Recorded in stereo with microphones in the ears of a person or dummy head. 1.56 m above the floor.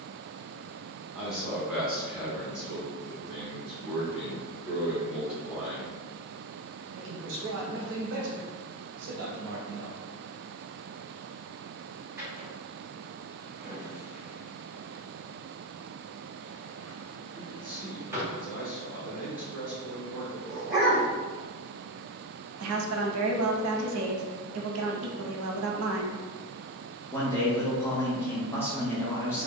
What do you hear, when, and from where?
1.1 s a man speaking: 5° right (ahead or behind), 1.4 m
6.9 s a man speaking: 70° right (ahead or behind), 0.6 m
12.2 s a drawer: 15° right (ahead or behind), 1.7 m
17.4 s a man speaking: 10° right (ahead or behind), 1.3 m
20.5 s a dog barking: 20° right (ahead or behind), 1.9 m
22.6 s a woman speaking: 80° right, 0.6 m
27.1 s a man speaking: 5° left (ahead or behind), 0.7 m